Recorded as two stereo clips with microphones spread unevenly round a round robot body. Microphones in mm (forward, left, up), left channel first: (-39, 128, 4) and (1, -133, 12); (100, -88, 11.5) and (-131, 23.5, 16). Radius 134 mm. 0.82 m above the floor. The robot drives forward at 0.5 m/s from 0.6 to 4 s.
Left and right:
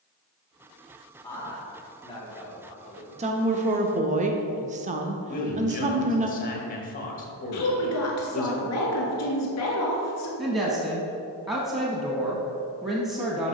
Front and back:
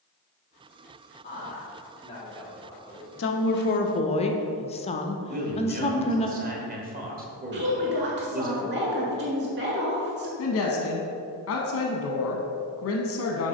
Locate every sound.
1.2 s a man speaking: 20° left, 1.5 m; by 3.1 s 65° left, 1.0 m
3.2 s a woman speaking: 20° right, 0.8 m; by 6.3 s 55° right, 0.6 m
5.3 s a man speaking: 125° left, 1.2 m
7.5 s a woman speaking: 110° left, 1.8 m
10.4 s a woman speaking: 10° right, 0.7 m